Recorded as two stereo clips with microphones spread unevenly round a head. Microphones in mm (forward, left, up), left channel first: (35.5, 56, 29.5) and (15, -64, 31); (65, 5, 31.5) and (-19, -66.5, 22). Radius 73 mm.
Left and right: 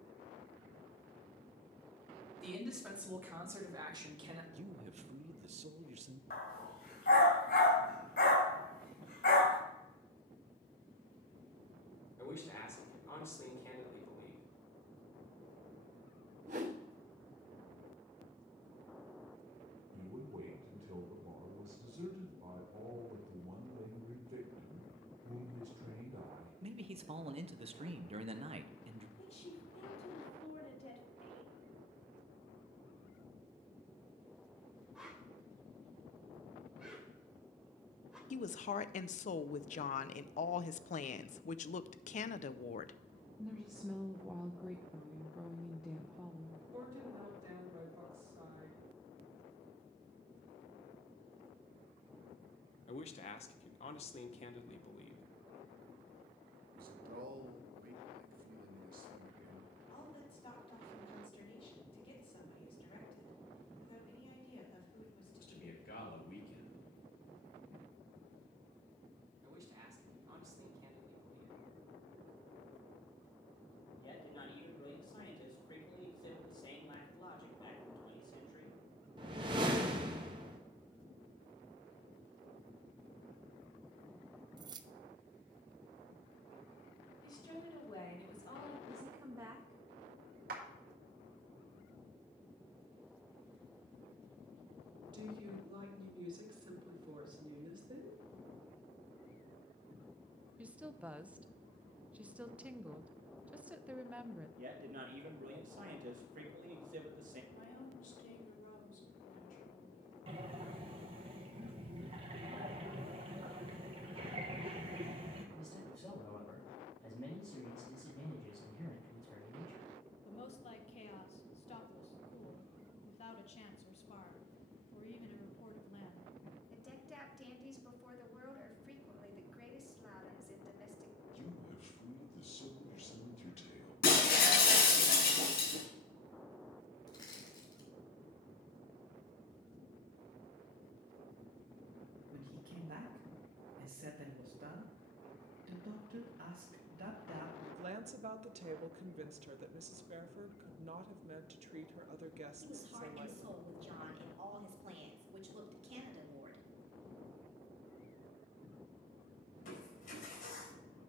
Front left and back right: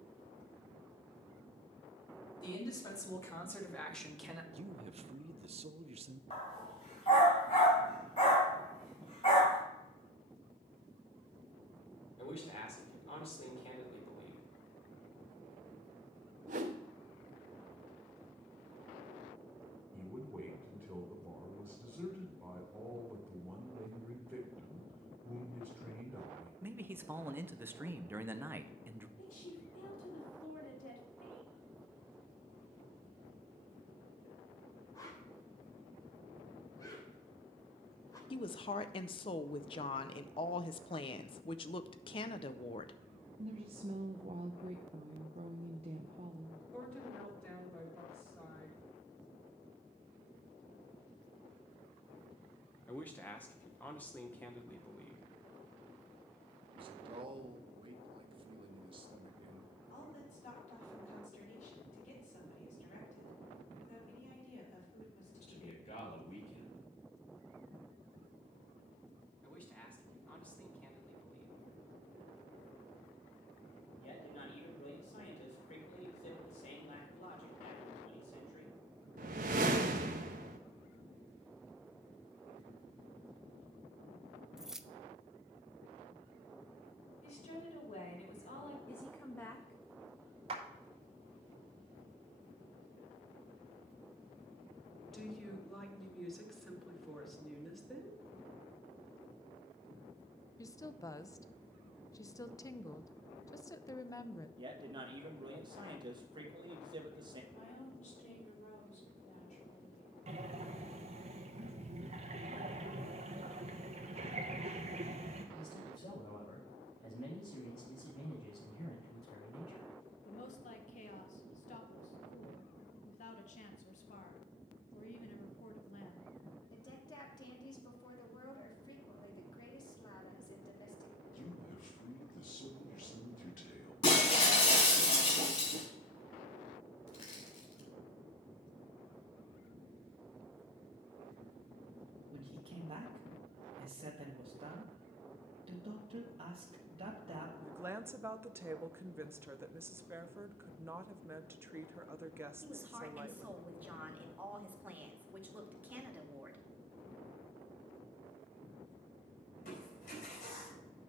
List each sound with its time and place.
2.4 s a man speaking: 10° right, 3 m; by 4.4 s 60° right, 2 m
4.5 s a man speaking: 130° right, 0.7 m
6.3 s a dog barking: 90° left, 2.5 m
12.2 s a man speaking: 10° left, 4.5 m
16.5 s a whoosh: 140° right, 1.2 m
19.9 s a man speaking: 60° right, 3 m
26.6 s a man speaking: 75° right, 0.9 m
29.2 s a woman speaking: 45° left, 3 m
35.0 s a whoosh: 15° right, 2.5 m
38.3 s a woman speaking: 85° left, 0.5 m
43.4 s a woman speaking: 175° left, 0.5 m
46.7 s a woman speaking: 40° right, 3.5 m
52.9 s a man speaking: 120° left, 0.8 m
56.7 s a man speaking: 100° right, 1.7 m
59.9 s a woman speaking: 35° left, 5 m
65.2 s a man speaking: 80° left, 5 m
69.4 s a man speaking: 40° right, 3.5 m
74.0 s a man speaking: 25° left, 4 m
79.2 s a whoosh: 160° right, 0.9 m
84.6 s keys jangling: 50° right, 0.5 m
87.2 s a woman speaking: 25° left, 4.5 m
88.9 s a woman speaking: 35° right, 1.1 m
90.5 s a clap: 110° right, 1.9 m
95.1 s a woman speaking: 50° right, 3 m
100.6 s a woman speaking: 20° right, 0.8 m
104.6 s a man speaking: 95° right, 1.9 m
107.5 s a woman speaking: 70° left, 4.5 m
110.3 s breathing: 145° right, 1.4 m
115.5 s a man speaking: 15° left, 2.5 m
120.2 s a woman speaking: 50° left, 1.3 m
126.7 s a woman speaking: 10° right, 3 m
131.3 s a man speaking: 50° left, 2.5 m
134.0 s breaking glass: 95° left, 4.5 m
137.1 s crushing: 25° left, 2.5 m
142.3 s a man speaking: 100° right, 1.4 m
147.6 s a woman speaking: 75° right, 0.9 m
152.6 s a woman speaking: 65° right, 2 m
159.6 s crushing: 65° left, 4 m